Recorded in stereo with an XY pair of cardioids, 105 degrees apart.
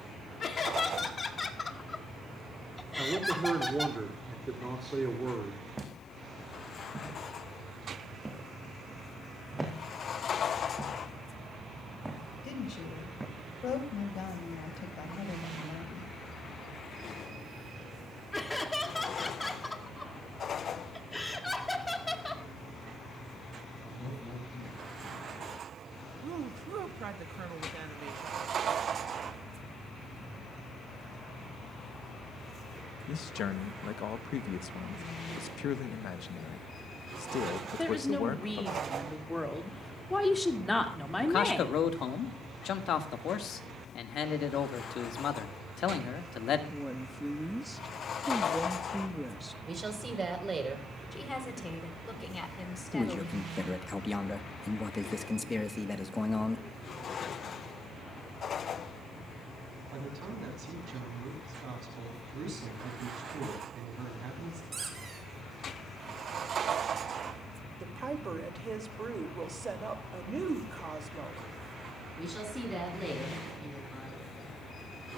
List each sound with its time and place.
0.4 s laughter: 45° left, 2 m; by 4.0 s 5° right, 2.5 m
3.0 s a man speaking: 20° right, 2.5 m
5.8 s footsteps: 20° right, 4.5 m
12.4 s a woman speaking: 65° left, 4.5 m
18.3 s laughter: 15° left, 2 m
23.8 s a man speaking: 20° left, 9 m
26.2 s a woman speaking: 60° right, 1.3 m
33.1 s a man speaking: 70° left, 0.9 m
37.8 s a woman speaking: 15° left, 2 m
41.2 s a man speaking: 65° left, 1.7 m
46.7 s a woman speaking: 5° right, 1.3 m
49.6 s a woman speaking: 30° right, 4 m
51.1 s a woman speaking: 20° left, 3.5 m
52.9 s a man speaking: 20° left, 1.2 m
59.9 s a man speaking: 60° right, 7.5 m
64.7 s a squeak: 40° right, 4.5 m
67.8 s a woman speaking: 35° right, 2.5 m
72.2 s a woman speaking: straight ahead, 9.5 m